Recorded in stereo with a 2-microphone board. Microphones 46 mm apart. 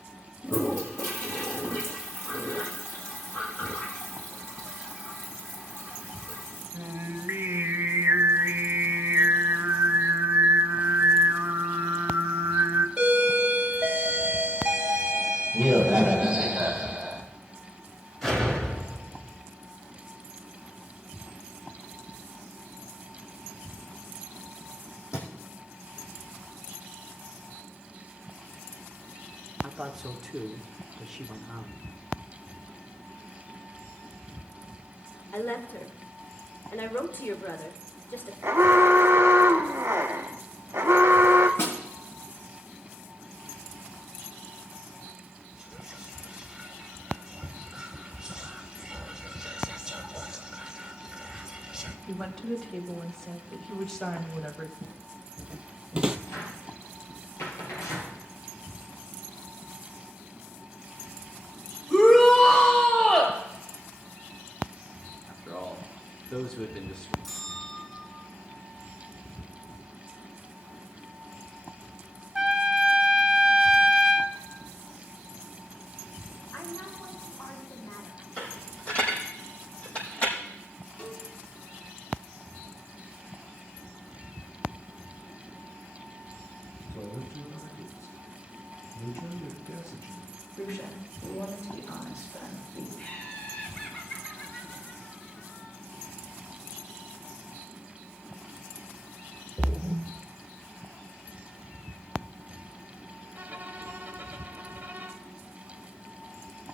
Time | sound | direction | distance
0.4 | a toilet flushing | 50° left (ahead or behind) | 4 m
6.7 | singing | 55° right (ahead or behind) | 0.6 m
13.0 | a doorbell | 20° right (ahead or behind) | 3 m
18.2 | an explosion | 15° left (ahead or behind) | 3.5 m
25.1 | a thud | 85° left | 3 m
29.6 | a man speaking | 10° right (ahead or behind) | 1.1 m
35.3 | a woman speaking | 50° left (ahead or behind) | 1.2 m
38.4 | an alarm | 65° right (ahead or behind) | 1.7 m
41.6 | a snare drum | 60° left (ahead or behind) | 3.5 m
45.5 | whispering | 15° right (ahead or behind) | 1.6 m
52.1 | a woman speaking | 15° left (ahead or behind) | 2.5 m
54.8 | footsteps | 45° right (ahead or behind) | 1.2 m
56.3 | a cupboard door | 80° left | 5.5 m
61.9 | a shout | 15° left (ahead or behind) | 2.5 m
65.3 | a man speaking | 20° left (ahead or behind) | 1.0 m
67.2 | a bell | 5° left (ahead or behind) | 2 m
72.3 | a trumpet | 10° right (ahead or behind) | 1.2 m
76.5 | a woman speaking | 70° left (ahead or behind) | 4 m
78.4 | a dropped coin | 35° left (ahead or behind) | 5 m
81.0 | a cowbell | 30° left (ahead or behind) | 2 m
86.9 | a man speaking | 80° left | 6 m
90.6 | a woman speaking | 70° left (ahead or behind) | 6 m
93.0 | laughter | 35° left (ahead or behind) | 3 m
99.6 | a splash | 65° right (ahead or behind) | 0.8 m
103.3 | a violin | 40° right (ahead or behind) | 1.2 m